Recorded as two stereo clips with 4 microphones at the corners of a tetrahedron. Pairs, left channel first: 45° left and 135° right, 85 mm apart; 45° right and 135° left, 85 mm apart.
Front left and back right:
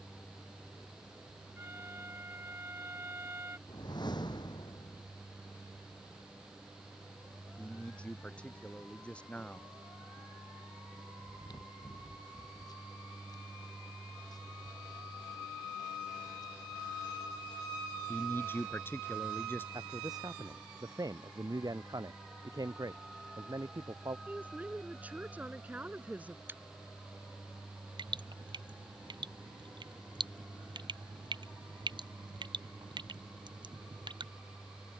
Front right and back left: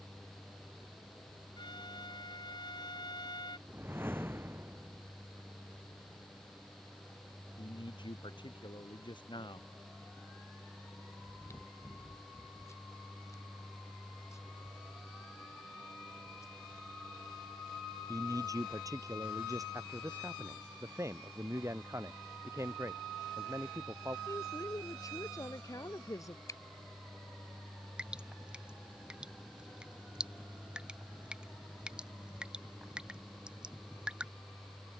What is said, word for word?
He needs you particularly just now. He needs you particularly just after this happening. The fame of the Mugen Kane became great, and many people followed. He's leaving the church on account of his.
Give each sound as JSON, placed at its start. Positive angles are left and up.
{"t": 1.6, "sound": "a violin", "azimuth_deg": -70}
{"t": 3.7, "sound": "a whoosh", "azimuth_deg": 70}
{"t": 7.6, "sound": "a man speaking", "azimuth_deg": -30}
{"t": 11.2, "sound": "chewing", "azimuth_deg": 10}
{"t": 18.1, "sound": "a man speaking", "azimuth_deg": 105}
{"t": 19.7, "sound": "a man speaking", "azimuth_deg": -170}
{"t": 24.3, "sound": "a woman speaking", "azimuth_deg": -70}
{"t": 26.5, "sound": "chewing", "azimuth_deg": -75}
{"t": 28.0, "sound": "dripping", "azimuth_deg": -145}